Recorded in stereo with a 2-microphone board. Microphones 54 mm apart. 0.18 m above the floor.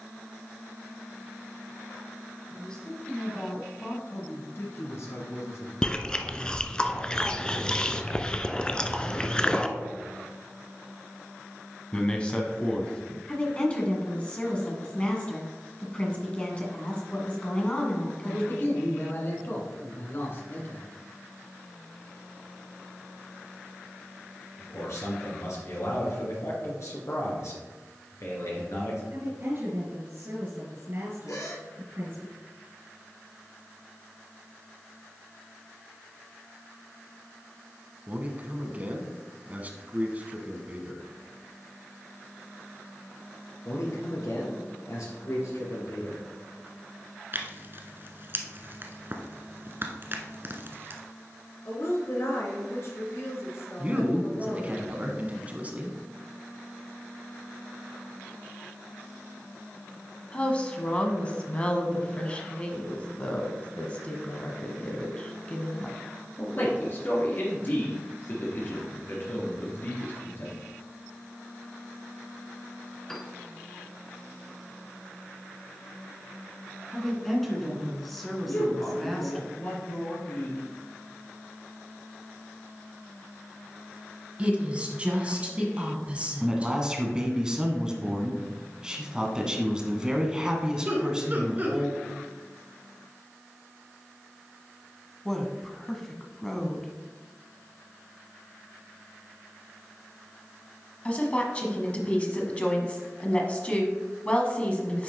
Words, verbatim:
I was thinking about how ridiculous I was as a kid. Then they set forth. Having entered into the service of his master, the prince began to ask what was going on in that Can you country. forgive me where I left off in my last letter? Or something must be allowed for the effect of surprise. Bailey had not ex- Having entered into the service of his master, the prince Won't he come again? Asked grief-stricken Peter. Won't he come again? Asked grief-stricken Peter. A willful eye which reveals itself You, under the said the velvet. caterpillar contemptuously. How strong the smell of the fresh hay is, though, said Stickler after they had given up. A likely story indeed, said the pigeon in a tone of deepest contempt. Having entered into the service of his master, what more he It is just the opposite. When at last her baby son was born, she thought that she was the very happiest person in the whole earth. What a perfect road. Cut a fat chicken into pieces at the joints and let stew, well seasoned with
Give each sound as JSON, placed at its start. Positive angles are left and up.
{"t": 2.5, "sound": "a woman speaking", "side_deg": 15, "distance_m": 1.4}
{"t": 4.1, "sound": "a man speaking", "side_deg": 55, "distance_m": 2.5}
{"t": 5.8, "sound": "chewing", "side_deg": 20, "distance_m": 0.6}
{"t": 11.9, "sound": "a man speaking", "side_deg": 20, "distance_m": 1.0}
{"t": 13.3, "sound": "a woman speaking", "side_deg": 25, "distance_m": 1.9}
{"t": 18.2, "sound": "a man speaking", "side_deg": 45, "distance_m": 2.0}
{"t": 24.6, "sound": "a man speaking", "side_deg": 65, "distance_m": 3.0}
{"t": 29.1, "sound": "a woman speaking", "side_deg": -50, "distance_m": 2.5}
{"t": 31.3, "sound": "a gasp", "side_deg": 65, "distance_m": 2.0}
{"t": 38.1, "sound": "a man speaking", "side_deg": -30, "distance_m": 1.2}
{"t": 43.6, "sound": "a man speaking", "side_deg": 65, "distance_m": 3.5}
{"t": 47.3, "sound": "tearing paper", "side_deg": -40, "distance_m": 0.9}
{"t": 51.6, "sound": "a woman speaking", "side_deg": 55, "distance_m": 2.0}
{"t": 53.8, "sound": "a man speaking", "side_deg": -30, "distance_m": 1.2}
{"t": 60.3, "sound": "a woman speaking", "side_deg": 25, "distance_m": 1.1}
{"t": 66.4, "sound": "a man speaking", "side_deg": 45, "distance_m": 3.0}
{"t": 73.1, "sound": "a piano", "side_deg": 10, "distance_m": 1.3}
{"t": 76.9, "sound": "a woman speaking", "side_deg": 5, "distance_m": 2.0}
{"t": 78.5, "sound": "a man speaking", "side_deg": 50, "distance_m": 2.5}
{"t": 84.4, "sound": "a woman speaking", "side_deg": -25, "distance_m": 1.6}
{"t": 86.4, "sound": "a man speaking", "side_deg": -15, "distance_m": 1.4}
{"t": 90.8, "sound": "laughter", "side_deg": -35, "distance_m": 2.5}
{"t": 95.2, "sound": "a woman speaking", "side_deg": 5, "distance_m": 1.1}
{"t": 101.0, "sound": "a woman speaking", "side_deg": 25, "distance_m": 1.3}